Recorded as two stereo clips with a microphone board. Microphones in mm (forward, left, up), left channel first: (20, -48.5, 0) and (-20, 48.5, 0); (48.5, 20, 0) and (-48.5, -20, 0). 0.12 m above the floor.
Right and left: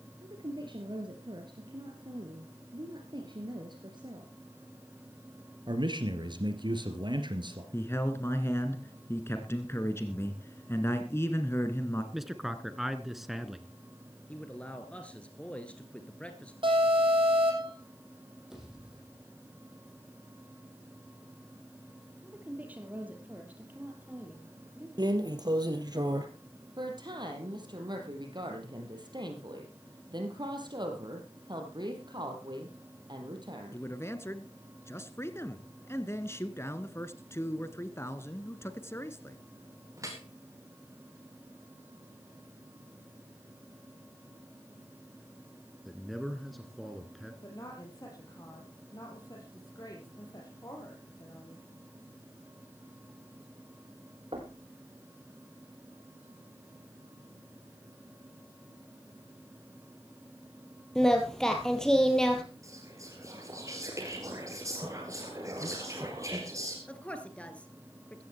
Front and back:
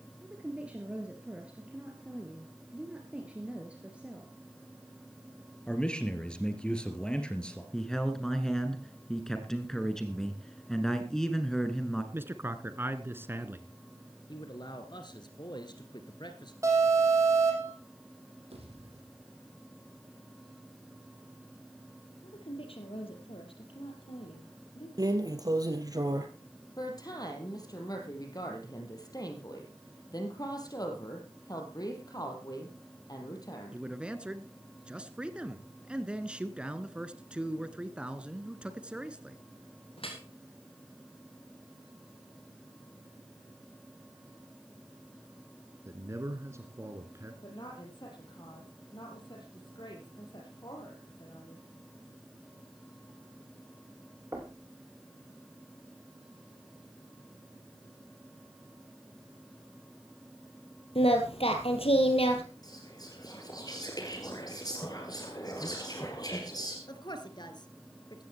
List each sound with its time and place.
0.2 s a woman speaking: 130° left, 1.9 m
5.7 s a man speaking: 100° left, 2.5 m
7.7 s a man speaking: 55° right, 1.5 m
12.1 s a man speaking: 165° right, 1.2 m
14.3 s a man speaking: 5° left, 1.7 m
16.6 s an alarm: 145° left, 6 m
18.5 s a pop: 165° right, 5 m
22.2 s a woman speaking: 40° left, 3.5 m
25.0 s a drawer: 155° left, 1.9 m
26.8 s a woman speaking: 70° left, 3.5 m
33.7 s a man speaking: 90° right, 1.2 m
40.0 s dripping: 55° left, 5 m
45.9 s a man speaking: 160° right, 1.6 m
47.4 s a woman speaking: 20° right, 3.5 m
54.3 s knocking: 140° left, 2.5 m
61.0 s singing: 15° left, 2.5 m
62.6 s whispering: 65° left, 2 m
66.9 s a woman speaking: 5° left, 2.5 m